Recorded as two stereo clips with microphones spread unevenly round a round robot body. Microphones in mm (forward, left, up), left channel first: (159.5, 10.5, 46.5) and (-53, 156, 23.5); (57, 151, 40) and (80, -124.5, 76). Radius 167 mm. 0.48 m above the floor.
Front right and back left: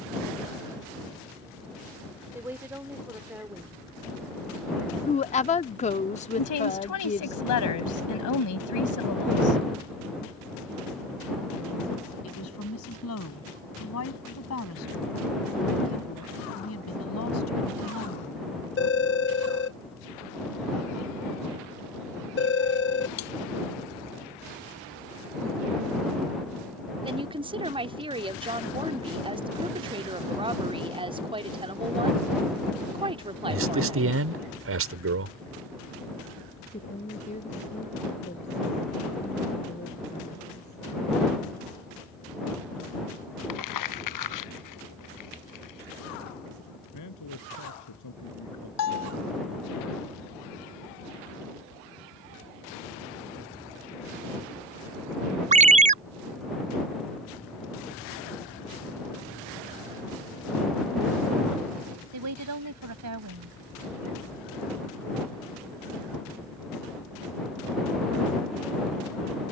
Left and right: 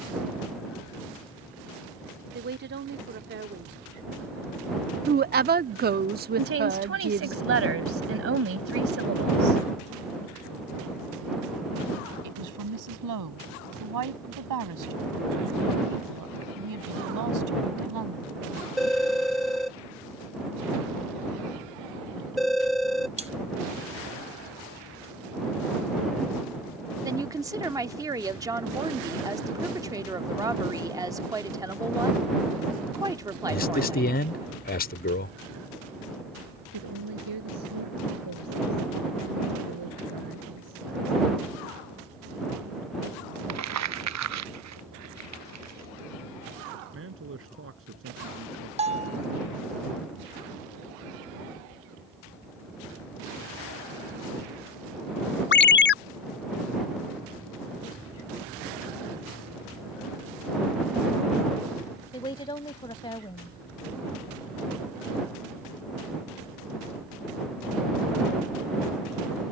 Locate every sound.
2.3 s a woman speaking: 135° right
5.1 s a woman speaking: 70° right
6.4 s a woman speaking: 45° right
12.2 s a woman speaking: 80° right
18.8 s a phone ringing: 10° left
23.2 s cutlery clinking: 20° right
27.0 s a woman speaking: 165° right
33.5 s a man speaking: 140° left
36.7 s a woman speaking: 105° right
43.5 s crumpling: 60° right
46.9 s a man speaking: 45° right
48.8 s a bell: 20° right
55.5 s a ringtone: 100° left
62.1 s a woman speaking: 170° left